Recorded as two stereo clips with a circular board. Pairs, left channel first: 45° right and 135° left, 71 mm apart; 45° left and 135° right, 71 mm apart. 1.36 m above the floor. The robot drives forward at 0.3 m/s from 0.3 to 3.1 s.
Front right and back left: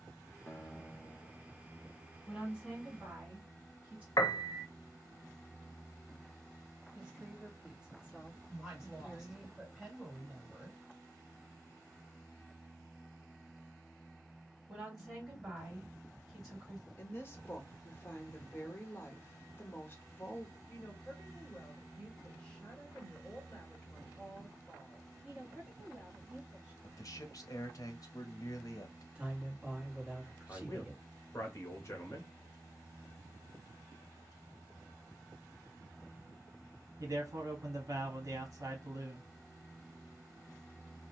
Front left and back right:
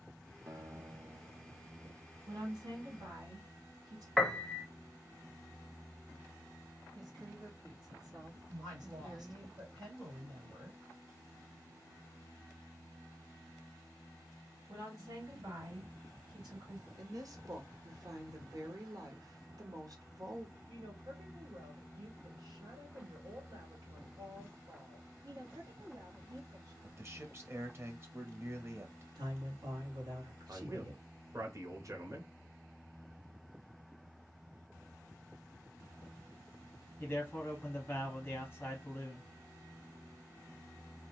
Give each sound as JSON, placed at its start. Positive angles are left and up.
{"t": 0.5, "sound": "a guitar", "azimuth_deg": -105, "distance_m": 0.7}
{"t": 2.3, "sound": "a woman speaking", "azimuth_deg": -150, "distance_m": 1.7}
{"t": 4.2, "sound": "a piano", "azimuth_deg": -35, "distance_m": 0.5}
{"t": 7.0, "sound": "a woman speaking", "azimuth_deg": -150, "distance_m": 1.2}
{"t": 8.5, "sound": "a woman speaking", "azimuth_deg": -155, "distance_m": 1.8}
{"t": 14.7, "sound": "a woman speaking", "azimuth_deg": -150, "distance_m": 1.8}
{"t": 17.0, "sound": "a woman speaking", "azimuth_deg": -105, "distance_m": 0.8}
{"t": 20.7, "sound": "a woman speaking", "azimuth_deg": -125, "distance_m": 1.3}
{"t": 25.2, "sound": "a woman speaking", "azimuth_deg": -155, "distance_m": 1.3}
{"t": 26.8, "sound": "a man speaking", "azimuth_deg": -80, "distance_m": 0.8}
{"t": 29.1, "sound": "a man speaking", "azimuth_deg": -155, "distance_m": 1.2}
{"t": 30.5, "sound": "a man speaking", "azimuth_deg": -95, "distance_m": 0.9}
{"t": 37.0, "sound": "a man speaking", "azimuth_deg": 115, "distance_m": 0.8}